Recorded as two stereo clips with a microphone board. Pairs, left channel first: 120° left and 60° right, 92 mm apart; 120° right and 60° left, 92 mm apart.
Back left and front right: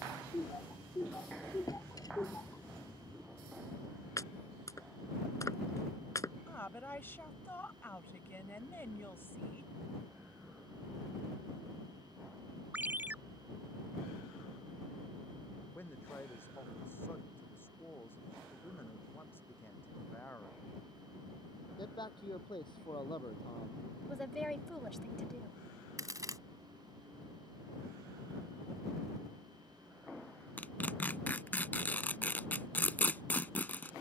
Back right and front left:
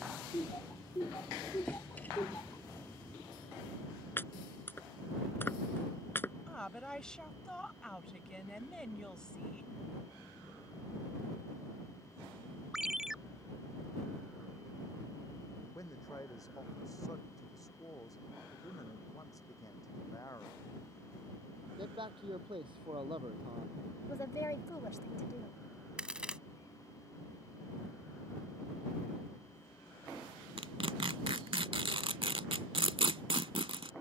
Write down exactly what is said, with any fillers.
Ah, but I shall thaw out again, and then you'll see. When the traders offered soap to the squaws, the women at once began to devour it. Get back to your place for a lover, Tom. It was a very foolish thing to do.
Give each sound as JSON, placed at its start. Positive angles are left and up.
{"t": 0.3, "sound": "laughter", "azimuth_deg": -175}
{"t": 1.7, "sound": "a drawer", "azimuth_deg": 165}
{"t": 4.2, "sound": "chopping", "azimuth_deg": 175}
{"t": 6.5, "sound": "a woman speaking", "azimuth_deg": 165}
{"t": 12.7, "sound": "a ringtone", "azimuth_deg": -20}
{"t": 15.8, "sound": "a man speaking", "azimuth_deg": -170}
{"t": 21.8, "sound": "a man speaking", "azimuth_deg": 85}
{"t": 24.1, "sound": "a woman speaking", "azimuth_deg": -155}
{"t": 26.0, "sound": "a crack", "azimuth_deg": -20}
{"t": 30.6, "sound": "tearing paper", "azimuth_deg": 50}